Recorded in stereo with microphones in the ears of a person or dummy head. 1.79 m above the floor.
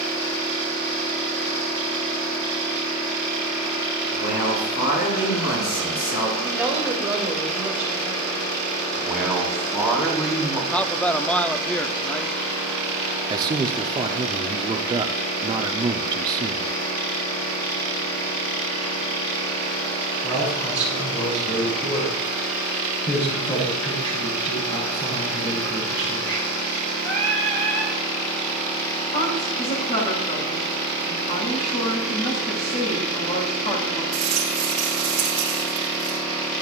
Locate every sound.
4.1 s a man speaking: 65° left (ahead or behind), 7.5 m
6.4 s a woman speaking: 20° right (ahead or behind), 3 m
8.9 s a man speaking: 15° right (ahead or behind), 4.5 m
10.7 s a man speaking: 15° left (ahead or behind), 0.6 m
13.3 s a man speaking: 15° right (ahead or behind), 0.9 m
20.2 s a man speaking: 15° left (ahead or behind), 7.5 m
27.0 s singing: centre (ahead or behind), 3.5 m
29.1 s a woman speaking: 25° left (ahead or behind), 7.5 m
34.1 s a rattle: 60° right (ahead or behind), 4 m